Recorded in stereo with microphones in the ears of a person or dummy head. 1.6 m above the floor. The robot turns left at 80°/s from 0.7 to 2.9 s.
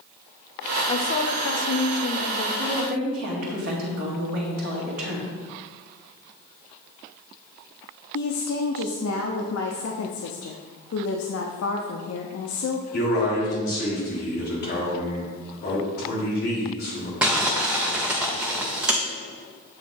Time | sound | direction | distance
0.9 | a woman speaking | 160° left | 0.5 m
2.6 | a woman speaking | 75° right (ahead or behind) | 1.5 m
8.1 | a woman speaking | 65° left (ahead or behind) | 0.6 m
12.9 | a man speaking | 45° left (ahead or behind) | 2.5 m
17.2 | crumpling | 5° right (ahead or behind) | 0.8 m